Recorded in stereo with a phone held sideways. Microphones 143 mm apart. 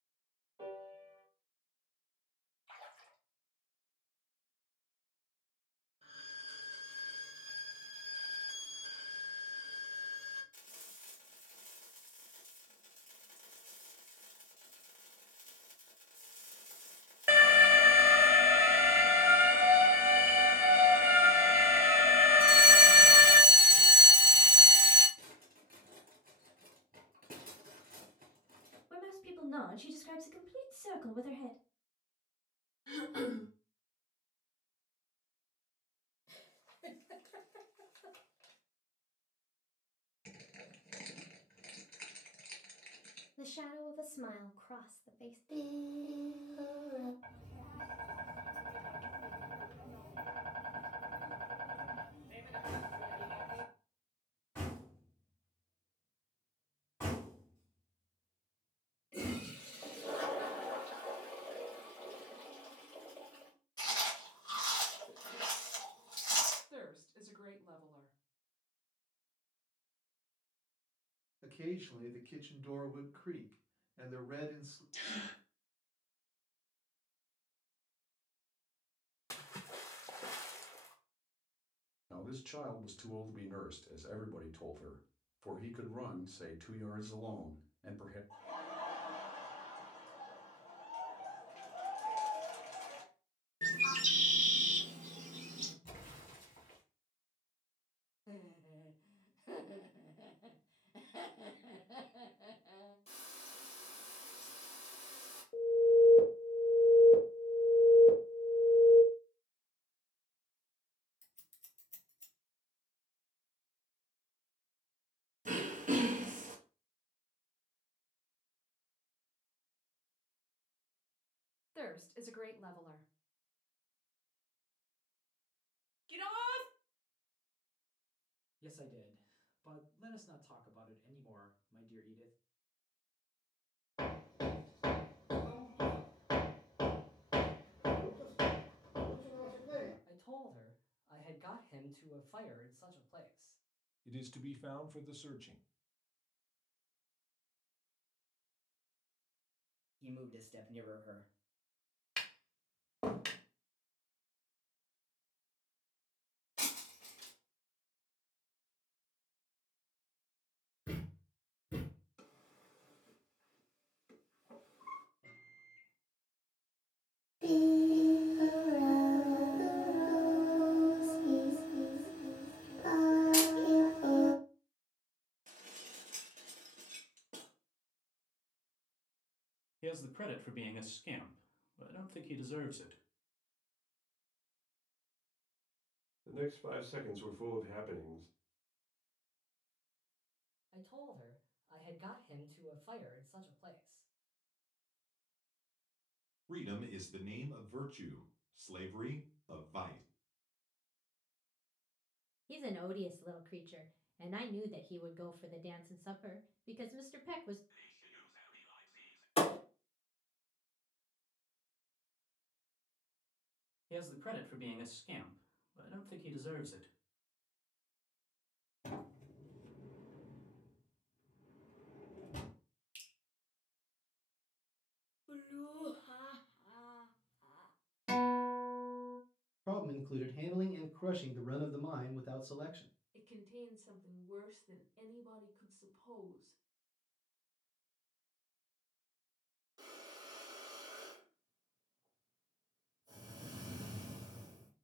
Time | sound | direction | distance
0.6 | a piano | 30° right (ahead or behind) | 1.0 m
2.7 | a splash | 35° left (ahead or behind) | 1.4 m
6.0 | a violin | 45° right (ahead or behind) | 0.8 m
10.5 | frying | 65° left (ahead or behind) | 1.4 m
17.3 | an alarm | 15° right (ahead or behind) | 0.6 m
22.4 | a fire alarm | 35° right (ahead or behind) | 2 m
25.2 | a drawer | 85° right | 1.4 m
28.9 | a woman speaking | 5° left (ahead or behind) | 1.8 m
32.9 | throat clearing | 25° left (ahead or behind) | 1.6 m
36.3 | a giggle | 20° left (ahead or behind) | 0.9 m
40.2 | crushing | 10° left (ahead or behind) | 1.7 m
43.4 | a woman speaking | 60° left (ahead or behind) | 0.7 m
45.5 | singing | centre (ahead or behind) | 0.8 m
47.2 | tapping | 60° right (ahead or behind) | 1.1 m
52.6 | knocking | 15° left (ahead or behind) | 1.6 m
59.1 | a toilet flushing | 10° left (ahead or behind) | 1.5 m
63.8 | chewing | 30° left (ahead or behind) | 1.2 m
66.7 | a woman speaking | 35° right (ahead or behind) | 0.9 m
71.4 | a man speaking | 15° right (ahead or behind) | 1.3 m
74.9 | a gasp | 50° left (ahead or behind) | 0.7 m
79.3 | a splash | 20° left (ahead or behind) | 0.5 m
82.1 | a man speaking | 5° right (ahead or behind) | 1.1 m
88.3 | laughter | 50° left (ahead or behind) | 0.8 m
93.6 | a bird | 60° right (ahead or behind) | 0.7 m
95.8 | an explosion | 70° left (ahead or behind) | 1.5 m
98.3 | laughter | 25° left (ahead or behind) | 0.9 m
103.1 | frying | 45° left (ahead or behind) | 1.3 m
105.5 | an alarm | 60° left (ahead or behind) | 0.7 m
111.2 | scissors | 55° left (ahead or behind) | 0.7 m
115.5 | throat clearing | 65° right (ahead or behind) | 0.5 m
121.8 | a woman speaking | 10° left (ahead or behind) | 0.7 m
126.1 | a shout | 35° right (ahead or behind) | 0.9 m
128.6 | a man speaking | 10° left (ahead or behind) | 1.7 m
134.0 | hammering | 30° left (ahead or behind) | 0.7 m
140.1 | a man speaking | 25° left (ahead or behind) | 1.0 m
144.1 | a man speaking | centre (ahead or behind) | 0.7 m
150.0 | a man speaking | 50° right (ahead or behind) | 0.8 m
152.2 | tapping | 5° left (ahead or behind) | 0.9 m
156.6 | breaking glass | 55° left (ahead or behind) | 1.3 m
160.9 | a thud | 10° left (ahead or behind) | 1.4 m
162.2 | a drawer | 5° left (ahead or behind) | 1.6 m
165.2 | a microwave | 65° left (ahead or behind) | 1.5 m
167.4 | singing | 65° left (ahead or behind) | 1.5 m
173.3 | a camera shutter | 65° left (ahead or behind) | 0.9 m
175.5 | dishes clattering | 60° right (ahead or behind) | 0.7 m
179.8 | a man speaking | 60° left (ahead or behind) | 0.7 m
186.3 | a man speaking | 45° right (ahead or behind) | 0.9 m
190.7 | a man speaking | 40° right (ahead or behind) | 1.0 m
196.5 | a man speaking | 55° right (ahead or behind) | 0.7 m
202.5 | a woman speaking | 15° right (ahead or behind) | 0.6 m
207.7 | whispering | 20° left (ahead or behind) | 0.6 m
209.4 | a thud | 45° left (ahead or behind) | 0.5 m
213.9 | a man speaking | 40° left (ahead or behind) | 1.5 m
218.8 | a sliding door | 60° left (ahead or behind) | 0.7 m
222.9 | dripping | 10° right (ahead or behind) | 0.9 m
225.3 | laughter | 40° left (ahead or behind) | 0.6 m
228.1 | a guitar | 5° right (ahead or behind) | 1.5 m
229.7 | a man speaking | 10° left (ahead or behind) | 0.6 m
233.1 | a woman speaking | 45° right (ahead or behind) | 1.1 m
239.8 | breathing | 25° right (ahead or behind) | 0.7 m